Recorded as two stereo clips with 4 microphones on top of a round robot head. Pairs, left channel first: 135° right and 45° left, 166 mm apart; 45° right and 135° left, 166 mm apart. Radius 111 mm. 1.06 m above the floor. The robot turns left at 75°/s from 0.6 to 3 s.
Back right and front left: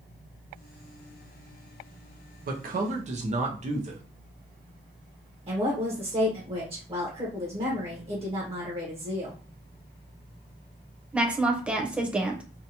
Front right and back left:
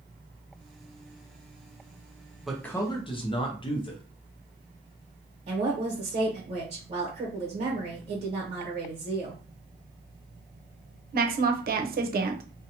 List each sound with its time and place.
2.5 s a man speaking: 50° left, 0.5 m; by 4.0 s 10° left, 0.5 m
5.5 s a woman speaking: 95° left, 0.8 m
11.1 s a woman speaking: 125° left, 0.7 m